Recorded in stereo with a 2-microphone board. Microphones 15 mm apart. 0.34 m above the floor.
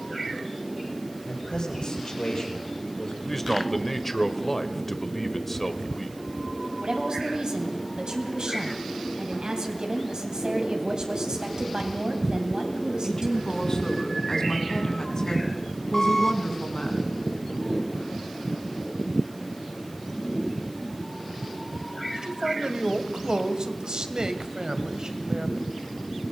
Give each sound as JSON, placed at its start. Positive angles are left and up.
{"t": 1.3, "sound": "a man speaking", "side_deg": 55, "distance_m": 8.5}
{"t": 3.2, "sound": "a man speaking", "side_deg": 15, "distance_m": 1.5}
{"t": 6.8, "sound": "a woman speaking", "side_deg": -55, "distance_m": 2.5}
{"t": 13.0, "sound": "a woman speaking", "side_deg": 50, "distance_m": 3.5}
{"t": 15.9, "sound": "a squeak", "side_deg": 30, "distance_m": 0.8}
{"t": 22.1, "sound": "a man speaking", "side_deg": -50, "distance_m": 1.7}